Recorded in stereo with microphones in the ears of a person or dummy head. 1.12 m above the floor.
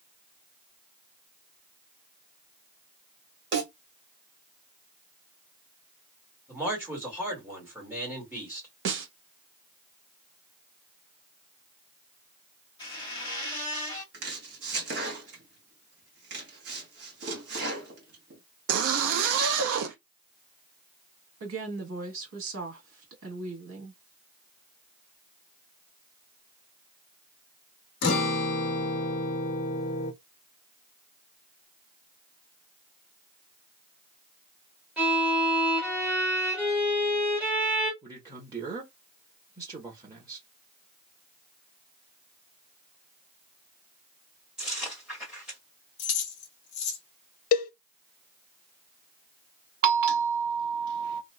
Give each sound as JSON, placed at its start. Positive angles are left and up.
{"t": 3.5, "sound": "a snare drum", "side_deg": -65, "distance_m": 2.0}
{"t": 6.5, "sound": "a man speaking", "side_deg": -15, "distance_m": 2.0}
{"t": 8.8, "sound": "a snare drum", "side_deg": -65, "distance_m": 0.8}
{"t": 12.8, "sound": "a squeak", "side_deg": 25, "distance_m": 1.4}
{"t": 14.1, "sound": "chopping", "side_deg": -65, "distance_m": 1.3}
{"t": 18.7, "sound": "a zipper", "side_deg": -75, "distance_m": 0.7}
{"t": 21.4, "sound": "a woman speaking", "side_deg": -80, "distance_m": 1.8}
{"t": 28.0, "sound": "a guitar", "side_deg": 55, "distance_m": 1.1}
{"t": 35.0, "sound": "a violin", "side_deg": -10, "distance_m": 1.9}
{"t": 38.0, "sound": "a man speaking", "side_deg": -20, "distance_m": 0.9}
{"t": 44.6, "sound": "chewing", "side_deg": -5, "distance_m": 2.0}
{"t": 46.0, "sound": "keys jangling", "side_deg": 30, "distance_m": 0.7}
{"t": 47.5, "sound": "a cowbell", "side_deg": 50, "distance_m": 0.6}
{"t": 49.8, "sound": "a bell", "side_deg": -50, "distance_m": 0.9}